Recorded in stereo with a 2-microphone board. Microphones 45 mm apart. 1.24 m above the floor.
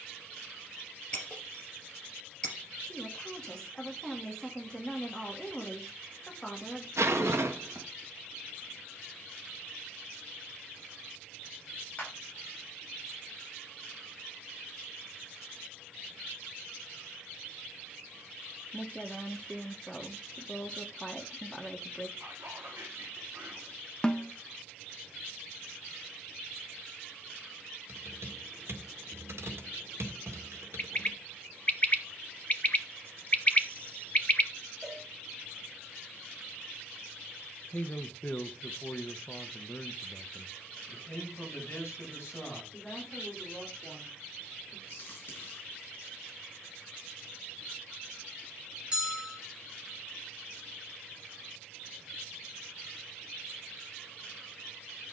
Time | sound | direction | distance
1.1 | breaking glass | 20° left (ahead or behind) | 3 m
2.9 | a woman speaking | 15° left (ahead or behind) | 2.5 m
7.0 | a zipper | 80° right | 1.2 m
12.0 | a clap | 40° left (ahead or behind) | 5 m
18.7 | a woman speaking | 15° left (ahead or behind) | 1.2 m
22.2 | whispering | 70° right (ahead or behind) | 2.5 m
24.0 | a snare drum | 15° left (ahead or behind) | 0.6 m
27.9 | typing on a keyboard | 65° right (ahead or behind) | 2.0 m
30.8 | a bird | 35° left (ahead or behind) | 0.8 m
34.8 | a cowbell | 5° left (ahead or behind) | 5.5 m
37.7 | a man speaking | 35° left (ahead or behind) | 0.8 m
40.9 | a man speaking | 60° left (ahead or behind) | 6.5 m
42.7 | a woman speaking | 15° left (ahead or behind) | 3 m
44.9 | a crack | 40° left (ahead or behind) | 5 m
48.9 | a bell | 20° right (ahead or behind) | 3 m